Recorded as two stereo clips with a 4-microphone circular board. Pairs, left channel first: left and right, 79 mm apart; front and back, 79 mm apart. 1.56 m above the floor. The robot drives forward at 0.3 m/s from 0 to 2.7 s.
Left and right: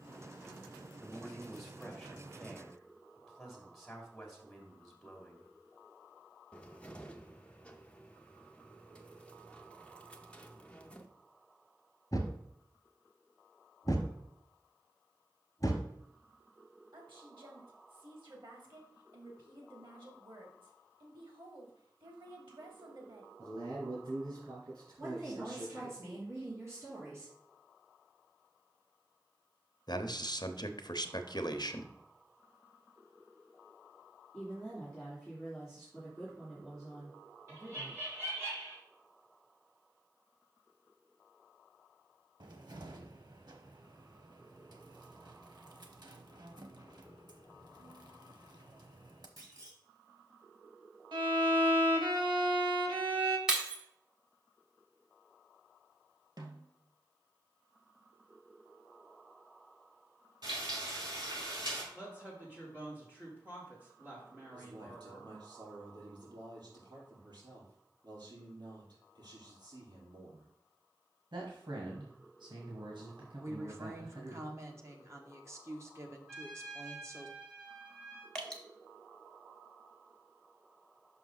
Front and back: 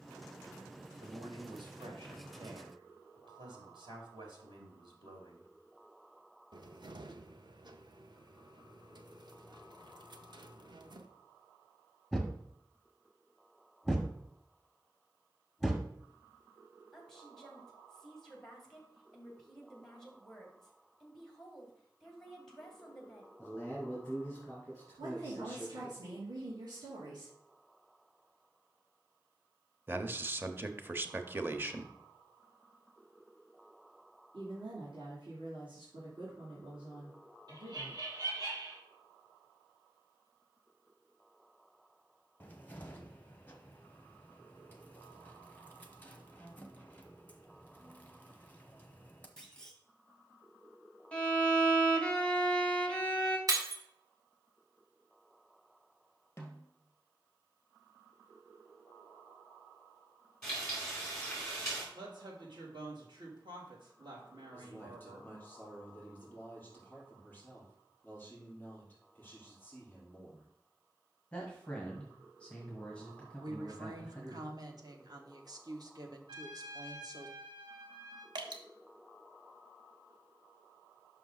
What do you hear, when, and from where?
1.0 s a man speaking: straight behind, 1.7 m
6.5 s a cupboard door: 165° left, 0.7 m
12.1 s a thud: 95° left, 1.5 m
16.9 s a woman speaking: 85° right, 1.7 m
23.4 s a man speaking: 70° right, 2.5 m
25.0 s a woman speaking: 145° right, 2.5 m
29.9 s a man speaking: 115° left, 0.7 m
34.3 s a woman speaking: straight behind, 3 m
37.5 s laughter: 145° right, 4 m
42.4 s a cupboard door: 65° right, 0.9 m
49.4 s a clunk: 80° right, 1.4 m
51.1 s a violin: 75° right, 1.0 m
53.5 s breaking glass: 165° right, 1.5 m
56.4 s a snare drum: 60° right, 1.7 m
60.4 s frying: 80° right, 4.5 m
61.9 s a woman speaking: 160° right, 2 m
64.5 s a man speaking: 70° right, 4 m
71.3 s a man speaking: 75° right, 1.4 m
73.4 s a woman speaking: 145° right, 1.2 m
76.3 s a trumpet: 175° right, 4 m
78.3 s dripping: 170° left, 1.1 m